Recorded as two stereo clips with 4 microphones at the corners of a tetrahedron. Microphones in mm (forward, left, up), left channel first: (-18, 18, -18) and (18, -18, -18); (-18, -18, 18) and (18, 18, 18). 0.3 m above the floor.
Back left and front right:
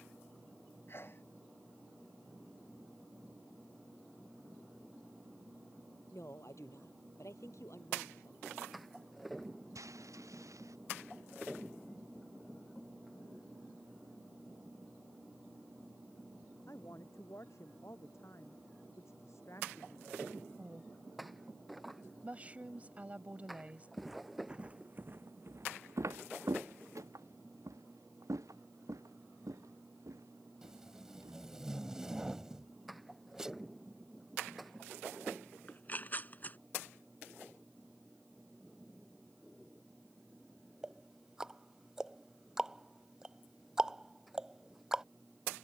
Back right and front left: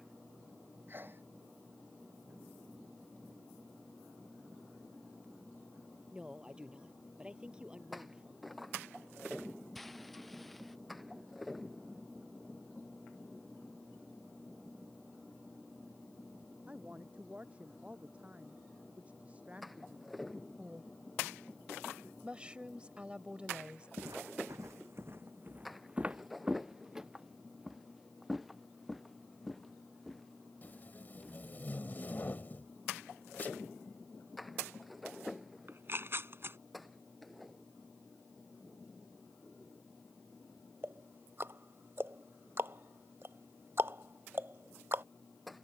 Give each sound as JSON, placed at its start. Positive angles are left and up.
{"t": 0.9, "sound": "a sneeze", "azimuth_deg": 95}
{"t": 6.1, "sound": "a woman speaking", "azimuth_deg": 115}
{"t": 9.8, "sound": "frying", "azimuth_deg": -50}
{"t": 16.7, "sound": "a woman speaking", "azimuth_deg": 110}
{"t": 20.6, "sound": "a woman speaking", "azimuth_deg": -10}
{"t": 24.0, "sound": "footsteps", "azimuth_deg": 50}
{"t": 30.6, "sound": "tape being pulled", "azimuth_deg": -115}
{"t": 35.7, "sound": "tearing paper", "azimuth_deg": 80}
{"t": 40.8, "sound": "ticking", "azimuth_deg": 30}